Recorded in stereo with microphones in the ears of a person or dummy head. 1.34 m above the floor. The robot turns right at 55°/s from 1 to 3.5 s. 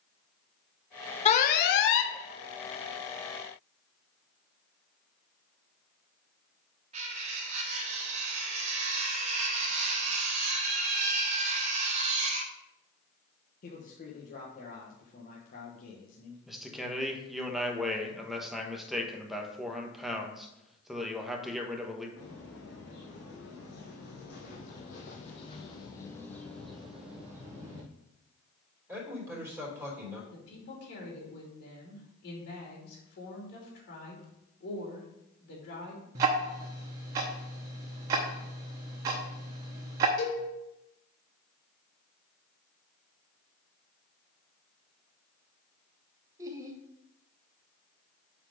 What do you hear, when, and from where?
1.2 s an alarm: 35° left, 0.7 m; by 2.1 s 85° left, 0.7 m
6.9 s cutlery clinking: 40° right (ahead or behind), 1.7 m
13.6 s a man speaking: 45° left (ahead or behind), 1.3 m
16.5 s a man speaking: 5° right (ahead or behind), 1.3 m
22.2 s footsteps: 70° left (ahead or behind), 4 m; by 27.8 s 25° right (ahead or behind), 2.5 m
28.9 s a man speaking: 15° right (ahead or behind), 3.5 m
30.3 s a woman speaking: 60° left (ahead or behind), 2.5 m
36.1 s ticking: 20° right (ahead or behind), 0.8 m
40.2 s a cowbell: 80° left, 3 m
46.4 s laughter: 25° right (ahead or behind), 1.5 m